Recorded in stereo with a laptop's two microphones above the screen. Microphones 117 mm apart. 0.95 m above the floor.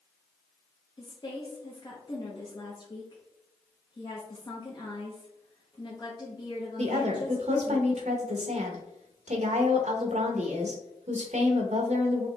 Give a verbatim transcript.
His face has got thinner this last week. He has the sunken eyes, the neglected beard of a The other, who close by me treads the sand, Tegayo Aldobrandi is, whose fame above there in the world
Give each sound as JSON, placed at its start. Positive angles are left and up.
{"t": 1.0, "sound": "a woman speaking", "side_deg": 35, "distance_m": 0.7}
{"t": 6.8, "sound": "a woman speaking", "side_deg": -70, "distance_m": 0.9}